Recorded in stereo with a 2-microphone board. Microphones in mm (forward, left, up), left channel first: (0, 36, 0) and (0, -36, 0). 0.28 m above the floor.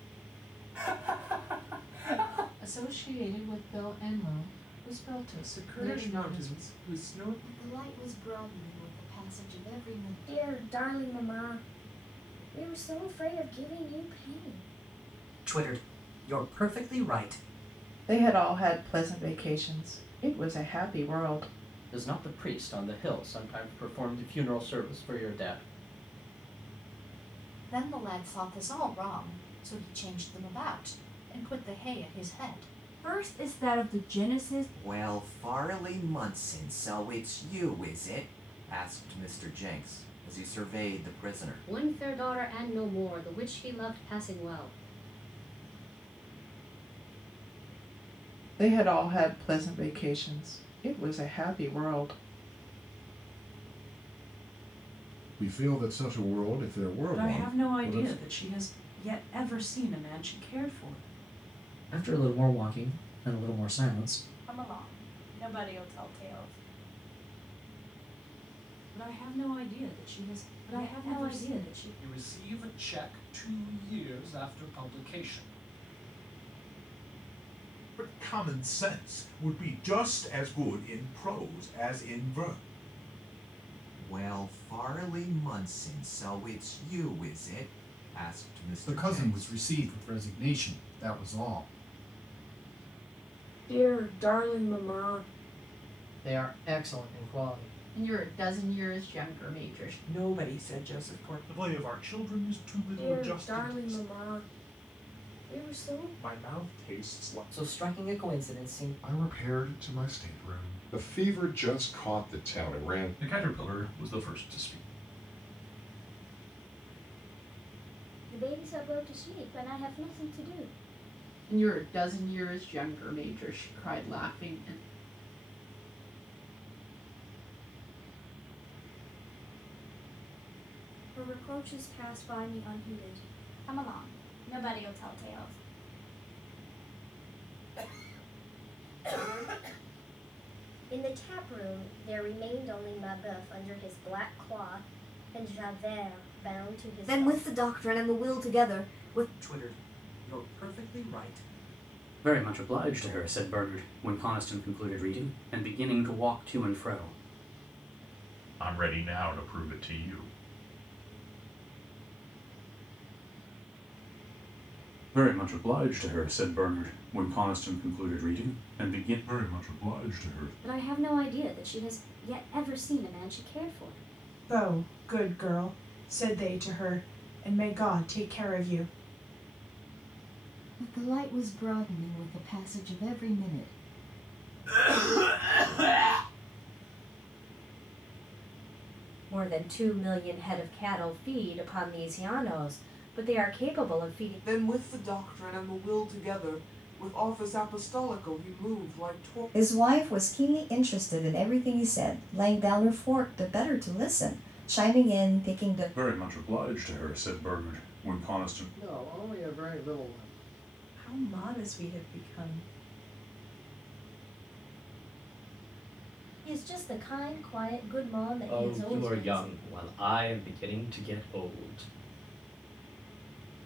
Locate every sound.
0.8 s laughter: 20° right (ahead or behind), 1.4 m; by 2.5 s 35° right (ahead or behind), 1.0 m
2.6 s a woman speaking: 35° left (ahead or behind), 1.9 m
5.5 s a woman speaking: 30° right (ahead or behind), 1.2 m
7.4 s a woman speaking: 25° left (ahead or behind), 1.4 m
10.3 s a woman speaking: 40° left (ahead or behind), 1.6 m
15.5 s a man speaking: 15° right (ahead or behind), 1.4 m
18.1 s a woman speaking: 30° right (ahead or behind), 1.5 m
21.9 s a man speaking: 15° left (ahead or behind), 0.9 m
27.7 s a woman speaking: 20° left (ahead or behind), 1.2 m
33.0 s a woman speaking: 40° left (ahead or behind), 1.9 m
34.8 s a man speaking: 30° right (ahead or behind), 1.3 m
41.7 s a woman speaking: 15° left (ahead or behind), 0.9 m
48.6 s a woman speaking: 5° left (ahead or behind), 1.0 m
55.4 s a man speaking: 40° right (ahead or behind), 1.2 m
57.1 s a woman speaking: 15° left (ahead or behind), 1.5 m
61.9 s a man speaking: 40° left (ahead or behind), 1.4 m
64.5 s a woman speaking: 10° right (ahead or behind), 1.2 m
68.9 s a woman speaking: 20° left (ahead or behind), 1.4 m
70.7 s a woman speaking: 40° left (ahead or behind), 1.3 m
72.0 s a man speaking: 10° right (ahead or behind), 2.0 m
78.0 s a man speaking: 25° left (ahead or behind), 1.6 m
84.0 s a man speaking: 40° left (ahead or behind), 1.8 m
88.9 s a man speaking: 15° left (ahead or behind), 1.9 m
93.7 s a woman speaking: 40° left (ahead or behind), 1.1 m
96.2 s a man speaking: 5° right (ahead or behind), 1.5 m
97.9 s a woman speaking: 25° left (ahead or behind), 1.5 m
100.1 s a woman speaking: 35° left (ahead or behind), 1.5 m
101.5 s a man speaking: 15° right (ahead or behind), 1.0 m
103.0 s a woman speaking: 30° left (ahead or behind), 1.7 m
106.2 s a man speaking: 40° left (ahead or behind), 1.3 m
107.5 s a man speaking: 30° left (ahead or behind), 1.7 m
109.0 s a man speaking: 15° right (ahead or behind), 2 m
110.9 s a man speaking: 35° left (ahead or behind), 1.1 m
113.2 s a man speaking: 20° right (ahead or behind), 2 m
118.3 s a woman speaking: 15° right (ahead or behind), 1.0 m
121.5 s a woman speaking: 20° left (ahead or behind), 0.9 m
131.2 s a woman speaking: 30° left (ahead or behind), 1.4 m
133.7 s a woman speaking: 30° left (ahead or behind), 2.0 m
137.8 s a cough: 30° left (ahead or behind), 1.6 m
140.9 s a woman speaking: 5° right (ahead or behind), 1.3 m
147.1 s a woman speaking: centre (ahead or behind), 1.5 m
149.4 s a man speaking: 40° left (ahead or behind), 1.3 m
152.2 s a man speaking: 25° right (ahead or behind), 1.0 m
158.6 s a man speaking: 15° right (ahead or behind), 1.2 m
165.1 s a man speaking: 30° right (ahead or behind), 1.4 m
169.3 s a man speaking: centre (ahead or behind), 1.9 m
170.6 s a woman speaking: 25° right (ahead or behind), 1.0 m
174.5 s a woman speaking: 35° left (ahead or behind), 2 m
180.8 s a woman speaking: 40° left (ahead or behind), 1.4 m
184.7 s a cough: 30° right (ahead or behind), 1.0 m
189.3 s a woman speaking: 5° right (ahead or behind), 1.2 m
194.4 s a woman speaking: 20° left (ahead or behind), 1.2 m
199.5 s a woman speaking: 40° right (ahead or behind), 1.3 m
205.9 s a man speaking: 25° right (ahead or behind), 1.6 m
208.8 s a man speaking: 25° right (ahead or behind), 1.1 m
211.0 s a woman speaking: 15° left (ahead or behind), 1.5 m
216.4 s a woman speaking: 15° left (ahead or behind), 1.2 m
218.5 s a man speaking: 15° right (ahead or behind), 0.9 m